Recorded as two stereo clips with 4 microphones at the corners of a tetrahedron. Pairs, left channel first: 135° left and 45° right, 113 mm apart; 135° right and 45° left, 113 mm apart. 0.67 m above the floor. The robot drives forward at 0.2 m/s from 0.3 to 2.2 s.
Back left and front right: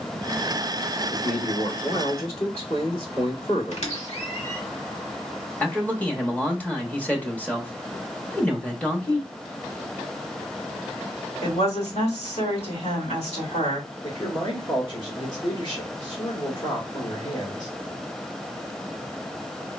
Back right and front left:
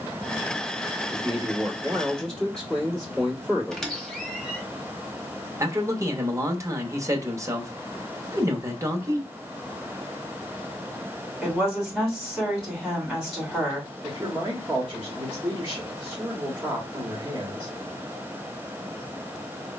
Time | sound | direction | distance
1.1 | a man speaking | 135° left | 1.5 m
3.7 | a squeak | 140° left | 1.1 m
5.6 | a man speaking | 70° left | 0.7 m
11.4 | a woman speaking | 135° left | 3 m
14.0 | a man speaking | 120° left | 1.3 m